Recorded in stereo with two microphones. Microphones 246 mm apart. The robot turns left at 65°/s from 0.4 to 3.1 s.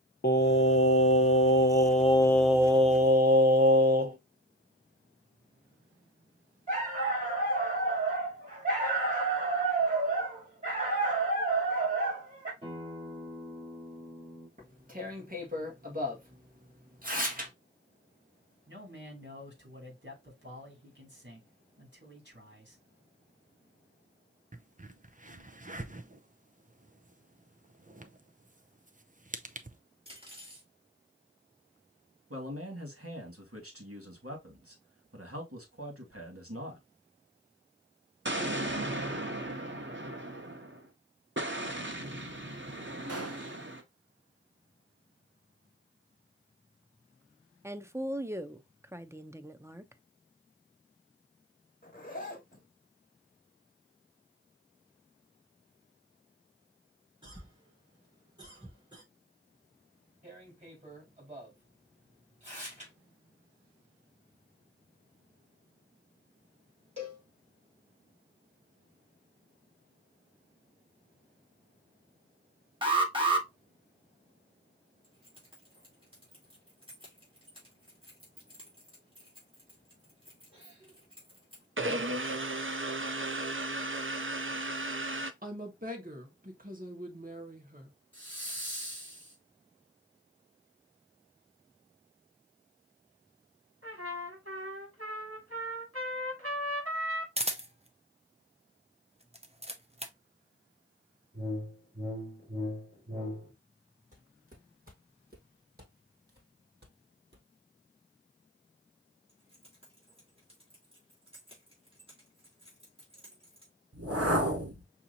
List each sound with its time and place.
0.2 s singing: 135° left, 0.7 m; by 4.2 s 40° right, 0.7 m
6.7 s a dog barking: 30° right (ahead or behind), 2 m
12.6 s a guitar: 20° right (ahead or behind), 3.5 m
14.6 s tearing paper: 35° right (ahead or behind), 1.6 m
18.7 s a man speaking: 45° right (ahead or behind), 2.5 m
24.5 s a crack: 35° right (ahead or behind), 0.5 m
30.1 s cutlery clinking: 20° right (ahead or behind), 2.5 m
32.3 s a man speaking: 65° right (ahead or behind), 1.9 m
38.2 s an explosion: 50° right (ahead or behind), 1.0 m
43.1 s a gunshot: 75° right (ahead or behind), 0.7 m
47.6 s a woman speaking: 10° right (ahead or behind), 0.5 m
51.8 s a zipper: 35° left (ahead or behind), 1.3 m
57.2 s a cough: 20° right (ahead or behind), 4 m
60.2 s tearing paper: 30° right (ahead or behind), 4 m
67.0 s a cowbell: 25° right (ahead or behind), 4 m
72.8 s an alarm: 20° right (ahead or behind), 1.0 m
75.0 s keys jangling: 20° right (ahead or behind), 3.5 m
81.8 s a blender: 55° right (ahead or behind), 0.5 m
85.4 s a woman speaking: 35° right (ahead or behind), 1.6 m
88.1 s a hiss: 5° left (ahead or behind), 2.5 m
93.8 s a trumpet: 60° right (ahead or behind), 2 m
97.4 s a camera shutter: 25° right (ahead or behind), 0.7 m
101.3 s a whoosh: 30° right (ahead or behind), 3 m
104.1 s footsteps: 30° right (ahead or behind), 2.5 m; by 107.5 s 45° right (ahead or behind), 2 m
109.3 s keys jangling: 25° right (ahead or behind), 3 m
113.9 s a whoosh: 70° right (ahead or behind), 1.4 m